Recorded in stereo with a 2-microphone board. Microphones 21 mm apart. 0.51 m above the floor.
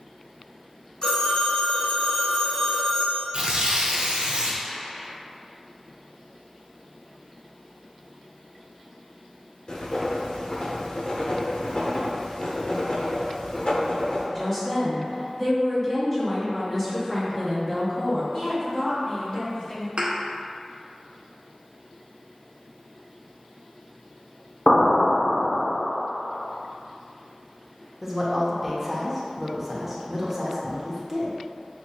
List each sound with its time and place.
1.0 s a phone ringing: 40° left (ahead or behind), 1.3 m
3.3 s tearing paper: 60° right (ahead or behind), 0.6 m
9.7 s writing: 45° left (ahead or behind), 0.6 m
14.3 s a woman speaking: 15° left (ahead or behind), 1.7 m
18.3 s a woman speaking: 35° left (ahead or behind), 1.7 m
20.0 s a thud: 75° right (ahead or behind), 0.9 m
24.7 s an explosion: 45° left (ahead or behind), 0.9 m
28.0 s a woman speaking: 15° right (ahead or behind), 1.0 m